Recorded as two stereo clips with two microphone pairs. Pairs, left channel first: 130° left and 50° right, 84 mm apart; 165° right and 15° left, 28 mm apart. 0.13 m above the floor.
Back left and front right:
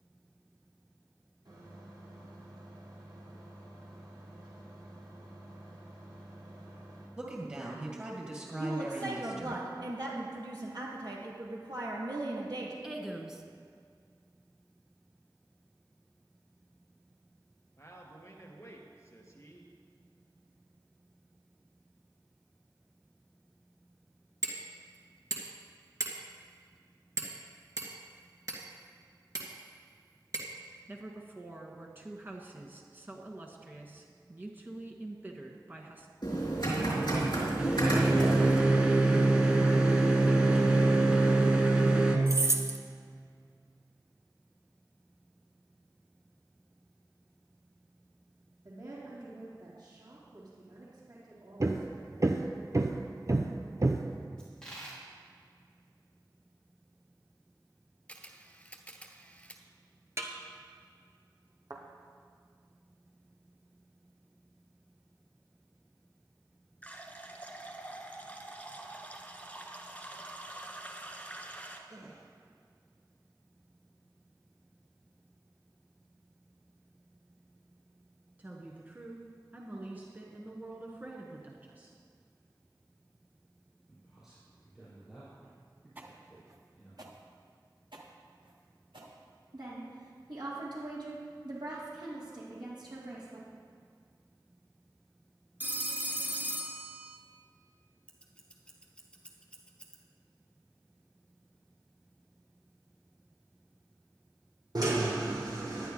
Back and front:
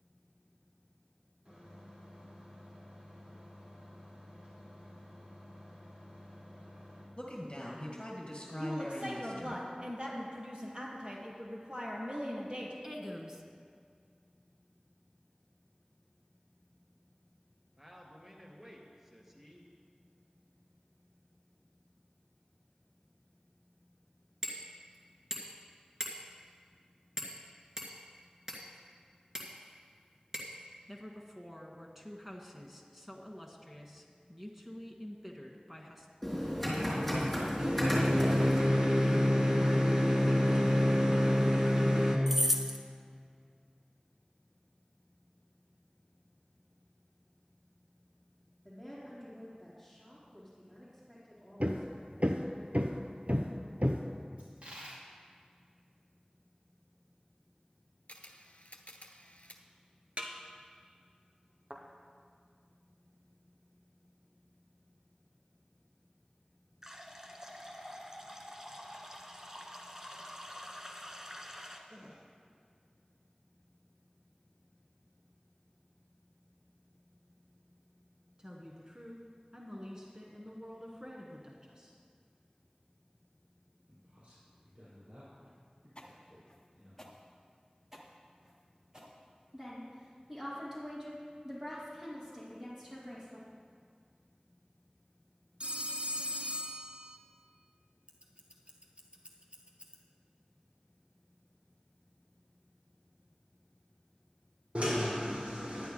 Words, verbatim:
Looking down, he tried to describe you would say your blood, and that would produce an appetite it would require a million a day. Egos. I'll go in and wait, says he. Never before were two houses so illustrious, mutually embittered by hostility. Tell you the truth, I'm the least bit in the world afraid of the Duchess. Impossible to be done without. Then he offered to wager the brass candlestick against her bracelet.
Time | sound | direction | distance
1.4 | a microwave | 35° right | 5 m
7.2 | a man speaking | 115° right | 2 m
8.6 | a woman speaking | 35° right | 3 m
12.8 | a woman speaking | 20° left | 1.1 m
17.8 | a man speaking | 85° left | 2.0 m
24.4 | hammering | 50° right | 1.9 m
30.9 | a woman speaking | 55° right | 1.4 m
36.2 | typing on a keyboard | 105° left | 4 m
37.6 | a microwave | 10° left | 1.3 m
42.3 | keys jangling | 55° right | 0.9 m
48.6 | a woman speaking | 75° right | 4 m
51.6 | hammering | 10° right | 0.9 m
54.4 | a dropped coin | 50° left | 4.5 m
58.1 | a camera shutter | 160° right | 0.9 m
60.2 | a snare drum | 10° right | 1.3 m
61.7 | a thud | 20° right | 2 m
66.8 | a running tap | 70° left | 1.1 m
71.9 | a gasp | 35° right | 2.0 m
78.4 | a woman speaking | 5° right | 1.2 m
83.9 | a man speaking | 30° left | 4.5 m
86.0 | footsteps | 115° right | 2.0 m
89.5 | a woman speaking | 60° right | 4.5 m
95.6 | a phone ringing | straight ahead | 0.9 m
98.1 | scissors | 55° left | 1.5 m
104.8 | a drill | 25° right | 5 m